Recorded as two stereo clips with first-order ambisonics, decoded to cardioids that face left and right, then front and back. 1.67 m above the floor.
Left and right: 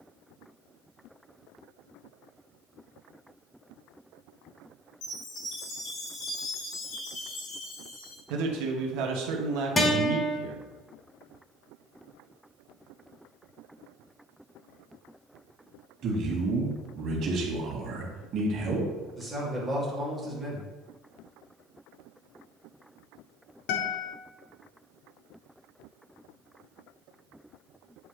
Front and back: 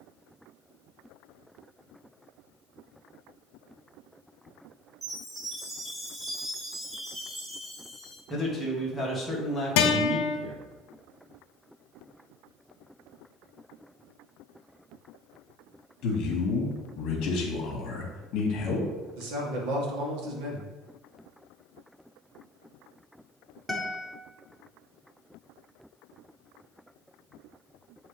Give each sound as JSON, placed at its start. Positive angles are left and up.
{"t": 5.0, "sound": "a chime", "azimuth_deg": 105, "distance_m": 2.5}
{"t": 8.3, "sound": "a man speaking", "azimuth_deg": -90, "distance_m": 1.4}
{"t": 9.8, "sound": "a guitar", "azimuth_deg": 10, "distance_m": 0.7}
{"t": 16.0, "sound": "a man speaking", "azimuth_deg": -45, "distance_m": 1.9}
{"t": 19.2, "sound": "a man speaking", "azimuth_deg": -170, "distance_m": 1.7}
{"t": 23.7, "sound": "a guitar", "azimuth_deg": 95, "distance_m": 0.9}